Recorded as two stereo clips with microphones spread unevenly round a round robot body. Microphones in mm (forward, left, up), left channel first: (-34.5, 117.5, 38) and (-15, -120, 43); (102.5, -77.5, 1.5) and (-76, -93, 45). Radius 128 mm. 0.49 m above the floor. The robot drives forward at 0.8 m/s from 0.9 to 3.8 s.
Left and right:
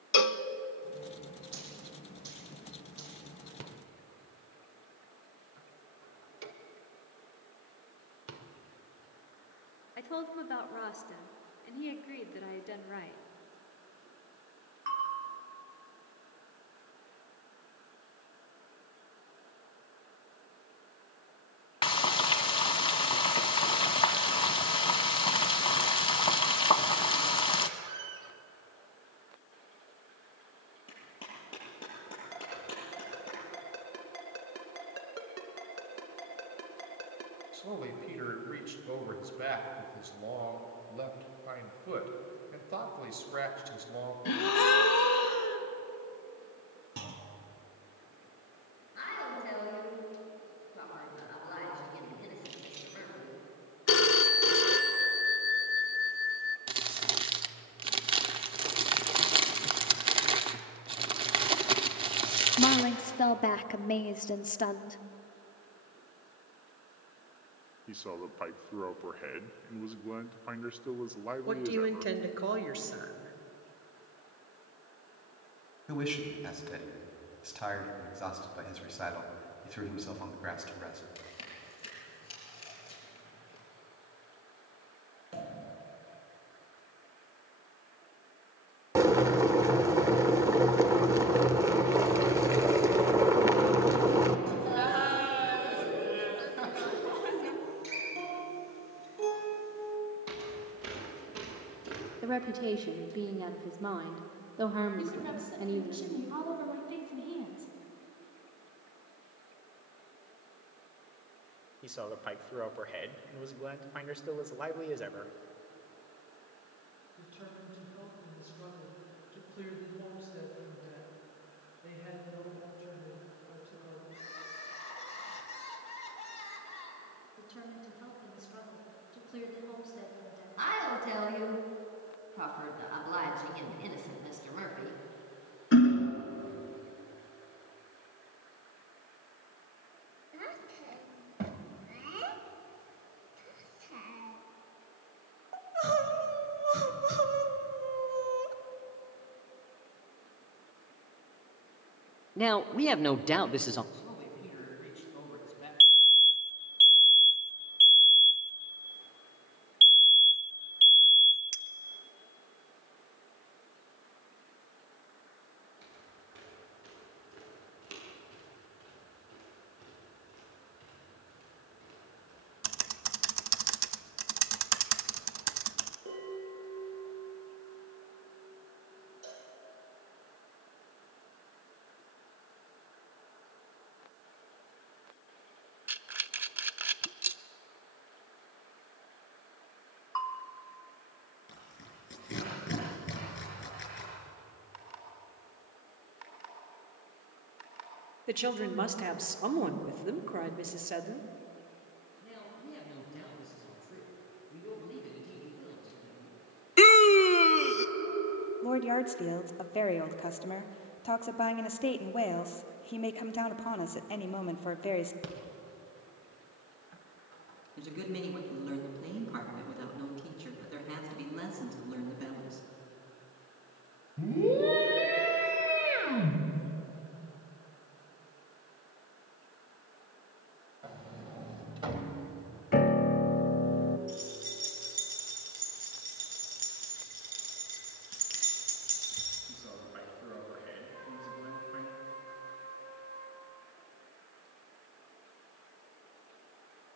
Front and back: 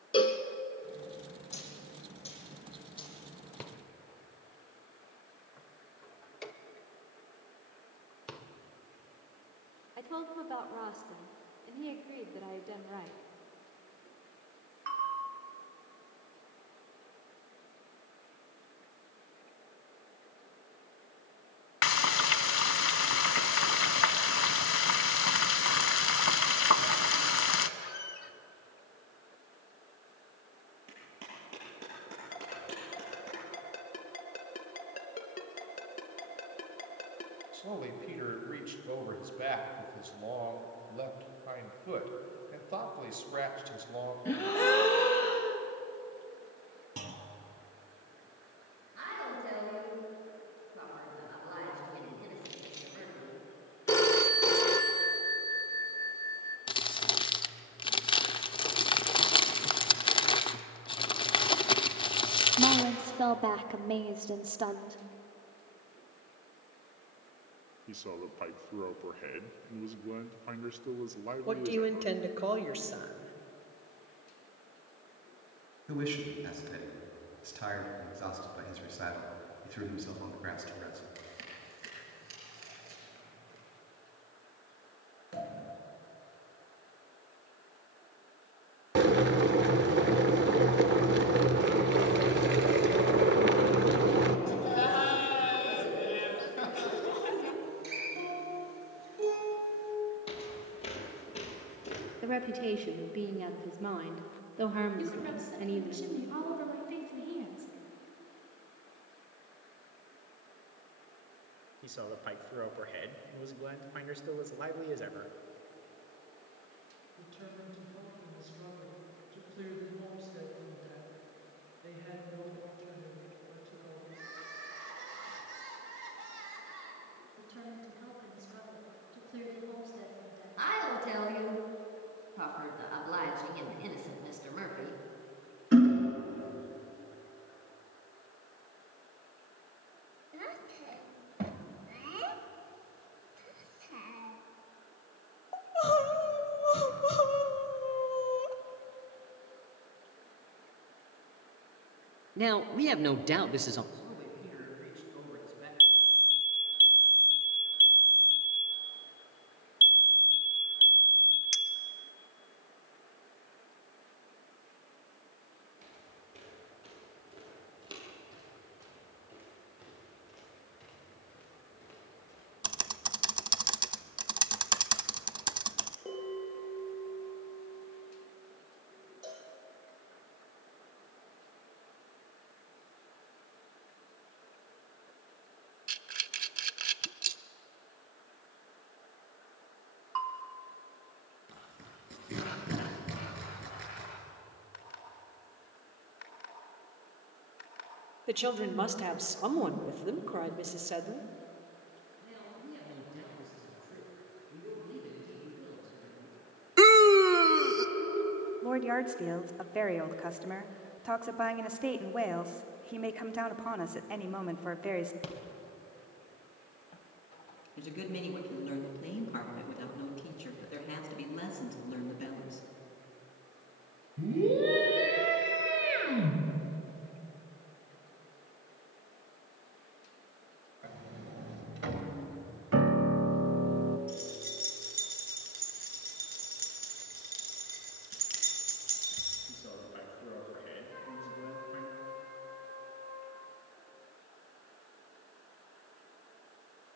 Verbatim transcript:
I told him about Rostam, and he agreed that I had done right. Slowly Peter reached over his back with his long left hind foot and thoughtfully scratched his long... I will tell you, talking about obliging an innocent such as murder. Marlanx fell back, amazed and stunned. He saw the pipe throw up her head and was glad to find her still as lively as ever. What do you intend to call your son? Who is she? Asked Teddy. As tired and exhausted by his recital, he threw himself on the grass to rest. The reputation of being out of his mind, though harmlessly and easily. Shouldn't be all over like face and hands. He saw the pipe throw up her head and was glad to find her still as lively as ever. Determined to help in the struggle to clear the homestead from death, they had no alternative but to go. Determined to help in the struggle to clear the homestead from death. I'll tell you. Offered the obliging and innocent Mister Murphy. Now, we have no doubt this is all. Slowly, Peter reached over his back. The children must have someone with them, cried Missus Sedley. Now, we have no doubt this is all true. We don't believe it until you tell us, do we? Lord Yardsfield, a very old customer, talks of buying an estate in Wales. He may come down upon us at any moment for various... There's a good many where can learn the playing part right without no teacher, but there has to be lessons to learn the balance.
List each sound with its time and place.
0.1 s a cowbell: 80° left, 0.7 m
1.5 s a dropped coin: 45° right, 5 m; by 3.1 s 60° right, 4.5 m
3.6 s a rattle: 65° right, 2 m; by 8.5 s 70° right, 2 m
10.0 s a woman speaking: 110° left, 1.3 m
14.9 s a bell: 140° right, 3 m
21.8 s frying: 25° left, 0.6 m
27.8 s a squeak: 15° right, 1.6 m
30.9 s a clap: 165° left, 8 m
32.3 s a ringtone: 35° right, 3 m
37.5 s a man speaking: 130° right, 3 m
44.2 s a gasp: 85° left, 1.0 m
47.0 s a clunk: 135° right, 2.5 m
49.0 s a woman speaking: 145° left, 10 m
52.5 s keys jangling: 105° right, 3.5 m
53.9 s a phone ringing: 75° left, 0.7 m
56.7 s crumpling: 25° right, 0.9 m
62.6 s a woman speaking: 120° left, 0.8 m
67.9 s a man speaking: 165° right, 0.9 m
71.5 s a woman speaking: 115° right, 1.9 m
75.9 s a man speaking: 175° right, 4.5 m
81.2 s chewing: 160° left, 5.5 m
85.3 s a pop: 150° right, 3.5 m
89.0 s boiling: 160° right, 1.5 m
94.5 s laughter: 35° right, 3.5 m
97.6 s a guitar: 150° right, 8 m
100.3 s footsteps: 55° right, 7.5 m; by 102.0 s 45° right, 7.5 m
102.2 s a woman speaking: 145° right, 1.5 m
105.0 s a woman speaking: 155° right, 4 m
111.8 s a man speaking: 170° right, 1.7 m
117.2 s a woman speaking: 165° right, 9 m
124.1 s crying: 155° left, 3.5 m
127.4 s a woman speaking: 170° right, 7.5 m
130.6 s a woman speaking: 145° right, 5 m
135.7 s hammering: 135° left, 2 m
140.3 s a child speaking: 135° right, 2 m
145.5 s crying: 40° right, 1.6 m
152.4 s a man speaking: 175° left, 0.9 m
153.9 s a man speaking: 155° left, 4 m
155.8 s a fire alarm: 35° right, 2.5 m
161.5 s a clink: 80° right, 0.6 m
165.8 s footsteps: 130° right, 9.5 m; by 172.5 s 65° right, 10 m
172.6 s typing on a keyboard: 115° right, 0.6 m
176.1 s a bell: 85° right, 9.5 m
179.2 s a cowbell: 110° right, 5 m
185.9 s breathing: 165° right, 0.5 m
190.2 s a bell: 170° left, 1.7 m
191.5 s tearing paper: 135° left, 7.5 m
194.7 s an alarm clock: 20° right, 3.5 m
198.3 s a woman speaking: 120° right, 1.7 m
202.2 s a man speaking: 175° right, 6 m
206.8 s a scream: 110° left, 0.7 m
208.6 s a woman speaking: 80° left, 1.1 m
215.2 s a rattle: 45° right, 2.5 m
217.8 s a man speaking: 40° right, 5 m
224.2 s a scream: 165° right, 4 m
230.8 s a sliding door: 155° right, 3 m
232.7 s a piano: 150° left, 0.8 m
234.1 s keys jangling: 140° right, 5 m
239.5 s a man speaking: 45° right, 7.5 m
240.9 s a trumpet: 80° right, 9 m